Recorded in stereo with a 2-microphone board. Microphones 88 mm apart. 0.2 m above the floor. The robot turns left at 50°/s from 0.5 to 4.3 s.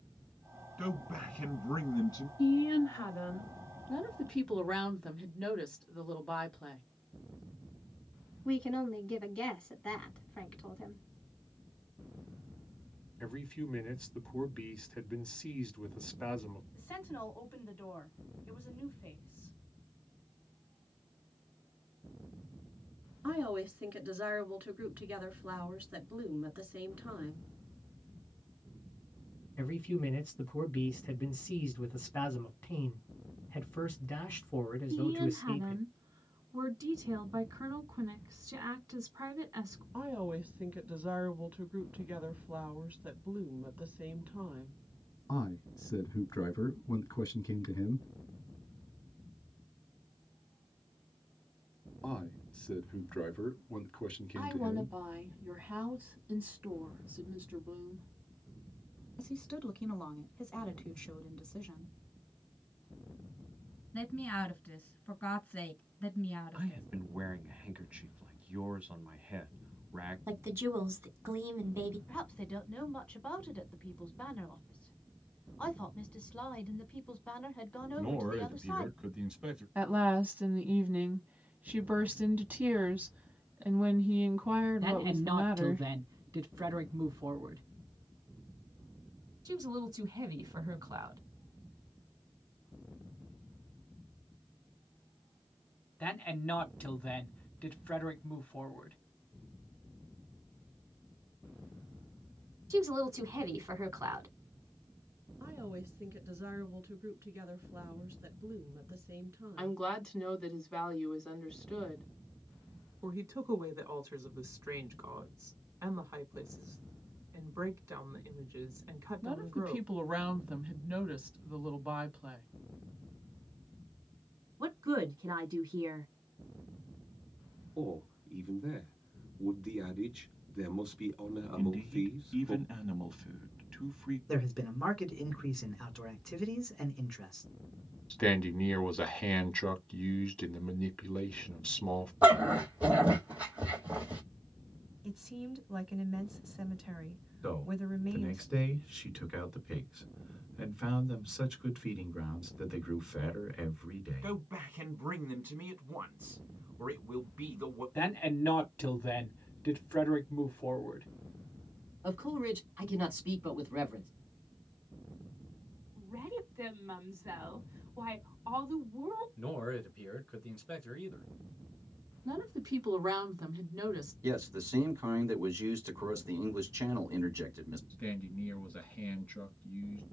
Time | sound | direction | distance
0.8 | a man speaking | 170° right | 2.5 m
2.4 | a woman speaking | 70° left | 2 m
3.9 | a woman speaking | 15° left (ahead or behind) | 1.3 m
8.4 | a woman speaking | 10° left (ahead or behind) | 2 m
13.2 | a man speaking | 10° left (ahead or behind) | 1.0 m
16.7 | a woman speaking | 20° left (ahead or behind) | 1.4 m
23.2 | a woman speaking | 20° right (ahead or behind) | 2 m
29.6 | a man speaking | 25° left (ahead or behind) | 1.3 m
34.9 | a woman speaking | 40° right (ahead or behind) | 1.9 m
39.9 | a woman speaking | 20° right (ahead or behind) | 1.1 m
45.3 | a man speaking | 40° left (ahead or behind) | 1.2 m
52.0 | a man speaking | 10° left (ahead or behind) | 1.2 m
54.4 | a woman speaking | 20° right (ahead or behind) | 1.6 m
59.2 | a woman speaking | 10° left (ahead or behind) | 1.7 m
63.9 | a woman speaking | 15° left (ahead or behind) | 2.5 m
66.5 | a man speaking | 15° right (ahead or behind) | 1.0 m
70.3 | a woman speaking | 30° right (ahead or behind) | 1.7 m
72.1 | a woman speaking | 15° left (ahead or behind) | 1.4 m
78.0 | a man speaking | 10° right (ahead or behind) | 1.0 m
79.8 | a woman speaking | 20° right (ahead or behind) | 1.2 m
84.8 | a man speaking | 45° right (ahead or behind) | 1.7 m
89.5 | a woman speaking | 45° right (ahead or behind) | 1.6 m
96.0 | a man speaking | 15° left (ahead or behind) | 1.4 m
102.7 | a woman speaking | 35° right (ahead or behind) | 1.5 m
105.4 | a woman speaking | 30° right (ahead or behind) | 2.5 m
109.6 | a woman speaking | 5° left (ahead or behind) | 2 m
113.0 | a woman speaking | 35° right (ahead or behind) | 1.8 m
119.2 | a woman speaking | 15° right (ahead or behind) | 1.1 m
124.6 | a woman speaking | 40° right (ahead or behind) | 1.9 m
127.8 | a man speaking | 10° right (ahead or behind) | 1.9 m
131.6 | a man speaking | 10° right (ahead or behind) | 1.0 m
134.3 | a man speaking | 5° left (ahead or behind) | 1.9 m
138.1 | a man speaking | 10° left (ahead or behind) | 1.1 m
142.2 | a dog barking | 15° right (ahead or behind) | 1.8 m
145.0 | a woman speaking | 5° right (ahead or behind) | 1.0 m
147.4 | a man speaking | 10° right (ahead or behind) | 2 m
154.2 | a man speaking | 25° right (ahead or behind) | 1.8 m
157.9 | a man speaking | 20° left (ahead or behind) | 1.0 m
162.0 | a man speaking | 20° right (ahead or behind) | 2 m
166.0 | a woman speaking | 30° right (ahead or behind) | 1.7 m
169.4 | a man speaking | 10° left (ahead or behind) | 2 m
172.2 | a woman speaking | 45° right (ahead or behind) | 1.4 m
174.2 | a man speaking | 35° right (ahead or behind) | 1.6 m
177.9 | a man speaking | 15° left (ahead or behind) | 2.5 m